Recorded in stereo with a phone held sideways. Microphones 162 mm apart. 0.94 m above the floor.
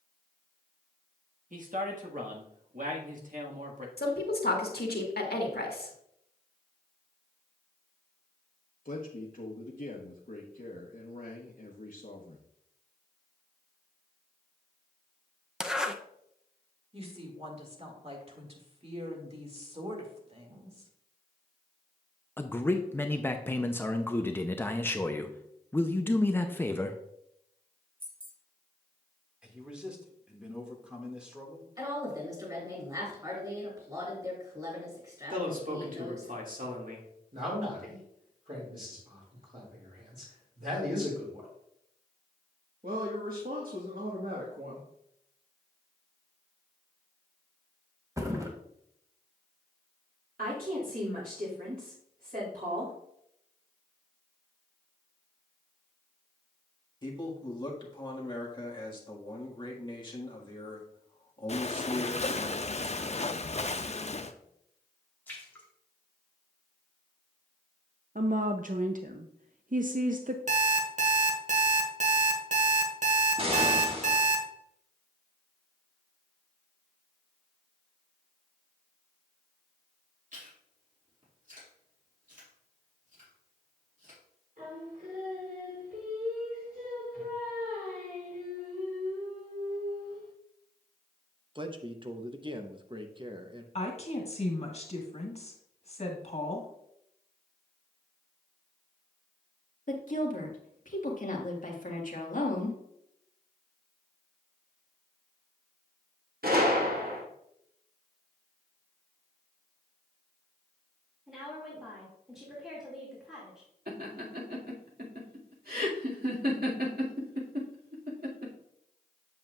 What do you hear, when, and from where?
1.5 s a man speaking: 55° right (ahead or behind), 1.5 m
4.0 s a woman speaking: 80° left, 1.6 m
8.8 s a man speaking: 60° left (ahead or behind), 1.0 m
15.6 s a zipper: 5° right (ahead or behind), 0.5 m
16.9 s a woman speaking: 40° right (ahead or behind), 1.9 m
22.4 s a man speaking: 15° left (ahead or behind), 0.5 m
28.0 s keys jangling: 65° right (ahead or behind), 2 m
29.4 s a man speaking: 5° right (ahead or behind), 1.6 m
31.8 s a woman speaking: 25° right (ahead or behind), 3 m
35.3 s a man speaking: 55° right (ahead or behind), 1.9 m
37.3 s a man speaking: 60° right (ahead or behind), 2.5 m
42.8 s a woman speaking: 65° right (ahead or behind), 1.4 m
48.2 s a thud: 20° right (ahead or behind), 1.1 m
50.4 s a woman speaking: 60° right (ahead or behind), 2.5 m
57.0 s a man speaking: 30° left (ahead or behind), 1.6 m
61.5 s breathing: 45° left (ahead or behind), 0.5 m
65.3 s a splash: 10° left (ahead or behind), 1.7 m
68.2 s a woman speaking: 55° right (ahead or behind), 0.5 m
70.5 s an alarm clock: 50° right (ahead or behind), 1.2 m
73.4 s an explosion: 35° right (ahead or behind), 1.3 m
80.3 s chewing: 55° right (ahead or behind), 4 m
84.6 s singing: 60° right (ahead or behind), 3 m
91.5 s a man speaking: 30° right (ahead or behind), 0.7 m
93.8 s a woman speaking: 40° left (ahead or behind), 1.4 m
99.9 s a woman speaking: 50° left (ahead or behind), 1.6 m
106.4 s a gunshot: 70° right (ahead or behind), 1.2 m
111.3 s a woman speaking: 5° right (ahead or behind), 2 m
113.9 s laughter: 70° right (ahead or behind), 2.5 m